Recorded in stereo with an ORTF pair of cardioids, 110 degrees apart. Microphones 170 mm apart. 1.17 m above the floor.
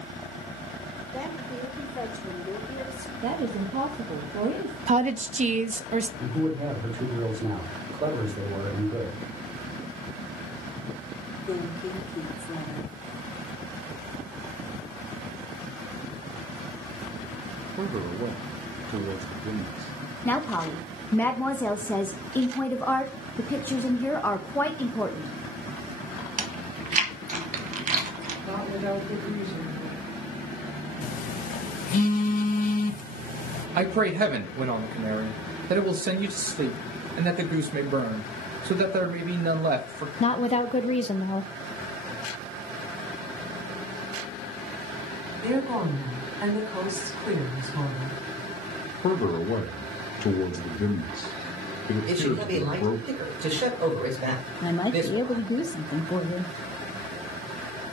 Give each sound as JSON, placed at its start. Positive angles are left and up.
{"t": 1.1, "sound": "a woman speaking", "azimuth_deg": 0, "distance_m": 4.0}
{"t": 3.2, "sound": "a woman speaking", "azimuth_deg": -60, "distance_m": 2.0}
{"t": 4.9, "sound": "a woman speaking", "azimuth_deg": -45, "distance_m": 0.8}
{"t": 6.2, "sound": "a man speaking", "azimuth_deg": -35, "distance_m": 4.5}
{"t": 11.4, "sound": "a woman speaking", "azimuth_deg": 20, "distance_m": 3.5}
{"t": 17.8, "sound": "a man speaking", "azimuth_deg": -40, "distance_m": 1.1}
{"t": 20.2, "sound": "a woman speaking", "azimuth_deg": 10, "distance_m": 1.3}
{"t": 26.4, "sound": "chewing", "azimuth_deg": -50, "distance_m": 1.6}
{"t": 28.4, "sound": "a woman speaking", "azimuth_deg": -20, "distance_m": 3.5}
{"t": 31.0, "sound": "a phone buzzing", "azimuth_deg": 55, "distance_m": 0.8}
{"t": 33.8, "sound": "a man speaking", "azimuth_deg": -60, "distance_m": 1.3}
{"t": 40.2, "sound": "a woman speaking", "azimuth_deg": 40, "distance_m": 1.0}
{"t": 45.4, "sound": "a woman speaking", "azimuth_deg": -10, "distance_m": 4.0}
{"t": 49.0, "sound": "a man speaking", "azimuth_deg": 60, "distance_m": 1.4}
{"t": 52.1, "sound": "a man speaking", "azimuth_deg": -45, "distance_m": 4.5}
{"t": 54.6, "sound": "a woman speaking", "azimuth_deg": 25, "distance_m": 1.1}